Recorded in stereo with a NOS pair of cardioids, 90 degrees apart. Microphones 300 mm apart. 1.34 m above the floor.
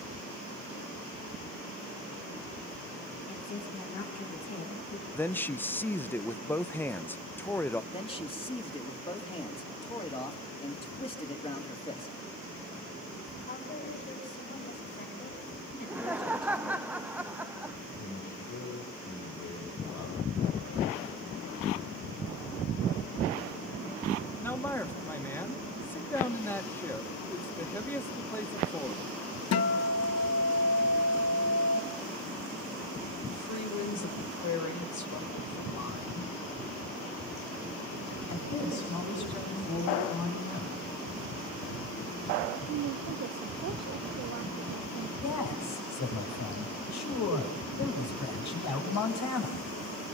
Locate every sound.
3.3 s a woman speaking: 70° left, 8 m
5.2 s a man speaking: 5° left, 0.9 m
7.9 s a man speaking: 20° left, 3.5 m
13.4 s a woman speaking: 35° left, 8 m
15.7 s laughter: 5° right, 0.5 m
17.9 s a man speaking: 70° left, 6.5 m
24.4 s a man speaking: 10° left, 2.5 m
29.5 s a guitar: 55° left, 1.3 m
33.3 s a woman speaking: 70° left, 4.5 m
38.3 s a woman speaking: 70° left, 9.5 m
42.7 s a woman speaking: 55° right, 1.0 m
45.2 s a man speaking: 65° left, 8 m